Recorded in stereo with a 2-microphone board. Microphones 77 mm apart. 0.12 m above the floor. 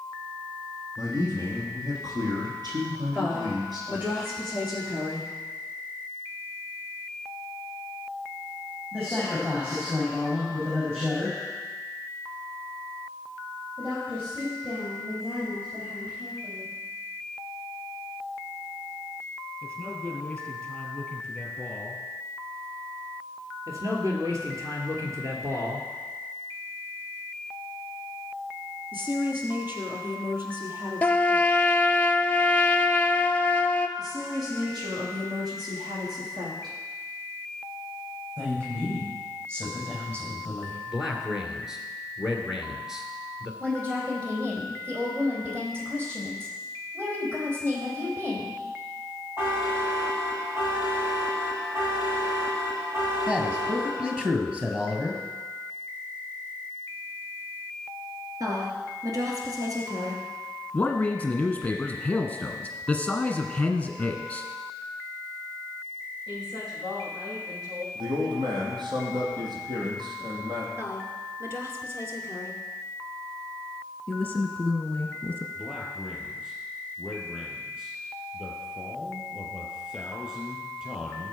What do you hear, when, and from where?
1.0 s a man speaking: 65° right (ahead or behind), 3 m
3.1 s a woman speaking: 25° right (ahead or behind), 3 m
8.9 s a man speaking: 25° right (ahead or behind), 4.5 m
13.8 s a woman speaking: 30° right (ahead or behind), 5.5 m
19.6 s a man speaking: 15° left (ahead or behind), 3.5 m
23.7 s a man speaking: 45° right (ahead or behind), 3 m
28.9 s a woman speaking: 25° right (ahead or behind), 3 m
31.0 s a trumpet: 20° left (ahead or behind), 0.6 m
34.0 s a woman speaking: 70° right (ahead or behind), 5 m
38.4 s a woman speaking: 30° right (ahead or behind), 5.5 m
40.9 s a man speaking: 10° right (ahead or behind), 2 m
43.6 s a woman speaking: 30° right (ahead or behind), 4.5 m
49.4 s a buzzer: 30° right (ahead or behind), 4 m
53.3 s a man speaking: 15° right (ahead or behind), 2 m
58.4 s a woman speaking: 50° right (ahead or behind), 2.5 m
60.7 s a man speaking: 15° left (ahead or behind), 1.2 m
66.3 s a woman speaking: 60° right (ahead or behind), 6 m
68.0 s a man speaking: 70° right (ahead or behind), 4 m
70.8 s a woman speaking: 35° right (ahead or behind), 2 m
74.1 s a woman speaking: 10° left (ahead or behind), 1.4 m
75.5 s a man speaking: 15° right (ahead or behind), 4.5 m